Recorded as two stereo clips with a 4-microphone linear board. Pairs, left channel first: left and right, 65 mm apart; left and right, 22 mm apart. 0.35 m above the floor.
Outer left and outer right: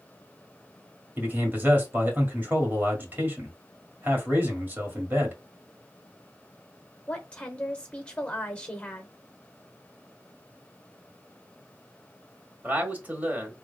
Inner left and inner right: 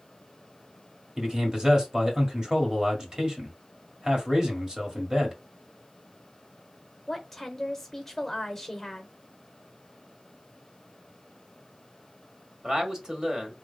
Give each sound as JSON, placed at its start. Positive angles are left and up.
{"t": 1.2, "sound": "a man speaking", "side_deg": -30, "distance_m": 1.7}
{"t": 7.1, "sound": "a woman speaking", "side_deg": 20, "distance_m": 0.9}
{"t": 12.6, "sound": "a man speaking", "side_deg": -25, "distance_m": 1.2}